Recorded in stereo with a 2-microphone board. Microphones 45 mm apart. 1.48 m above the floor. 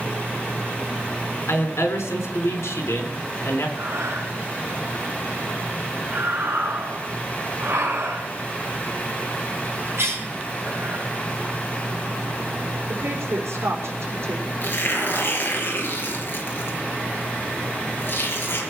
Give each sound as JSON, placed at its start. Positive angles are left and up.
{"t": 1.5, "sound": "a woman speaking", "side_deg": 85, "distance_m": 4.0}
{"t": 3.8, "sound": "breathing", "side_deg": -80, "distance_m": 4.5}
{"t": 10.0, "sound": "a cough", "side_deg": -65, "distance_m": 5.0}
{"t": 12.9, "sound": "a woman speaking", "side_deg": -70, "distance_m": 5.0}
{"t": 14.6, "sound": "tearing paper", "side_deg": 50, "distance_m": 4.5}